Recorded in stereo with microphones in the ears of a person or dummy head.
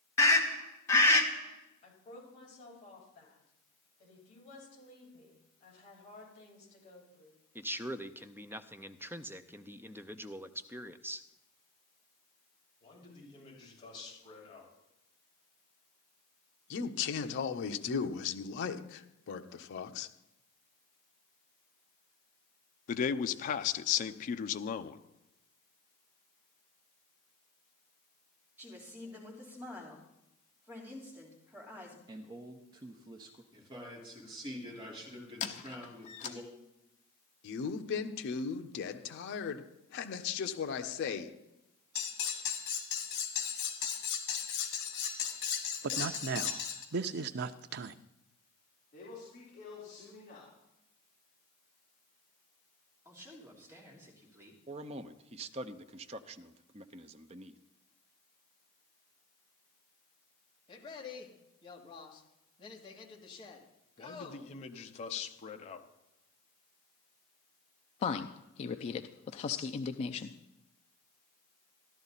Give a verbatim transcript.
I've broke myself off that. But if you was to leave me, I've had hard things to go through. It surely can be nothing intrinsic in the individual experience. When did the image thus spread out? You can't always do as you like, barked the fox. The day was passed at Saint Peter's alone. She received them with a smile. For an instant, her eyes... An old, toothless... If I had succeeded, I should have been crowned with glory. You've been too dead tired. That's just what I say. But not now. This is not the time. They will speak ill soon enough. I'll show you upstairs, if you please. For a moment, he studied the construction of the mechanism beneath. Get ready, yelled Ross. Then as they entered the shed. Go! When did the image thus spread out? Fine, he repeated, with husky indignation.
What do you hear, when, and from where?
0.2 s a scream: 20° left (ahead or behind), 3 m
1.8 s a woman speaking: 35° left (ahead or behind), 6 m
7.5 s a man speaking: 10° right (ahead or behind), 0.6 m
12.8 s a man speaking: 35° left (ahead or behind), 6.5 m
16.7 s a man speaking: 70° left (ahead or behind), 1.0 m
22.9 s a man speaking: 50° left (ahead or behind), 0.8 m
28.6 s a woman speaking: 10° right (ahead or behind), 3.5 m
32.1 s a man speaking: 25° right (ahead or behind), 1.0 m
33.5 s a man speaking: 25° right (ahead or behind), 4 m
35.4 s a squeak: 45° left (ahead or behind), 1.2 m
37.4 s a man speaking: 70° left (ahead or behind), 1.1 m
42.0 s cutlery clinking: 75° left (ahead or behind), 2.5 m
45.8 s a man speaking: 65° right (ahead or behind), 0.6 m
48.9 s a man speaking: 50° left (ahead or behind), 4 m
53.0 s a man speaking: 15° right (ahead or behind), 3.5 m
54.7 s a man speaking: 35° right (ahead or behind), 0.7 m
60.7 s a man speaking: 30° left (ahead or behind), 2.5 m
64.0 s a man speaking: 40° left (ahead or behind), 1.0 m
68.0 s a woman speaking: 40° left (ahead or behind), 0.6 m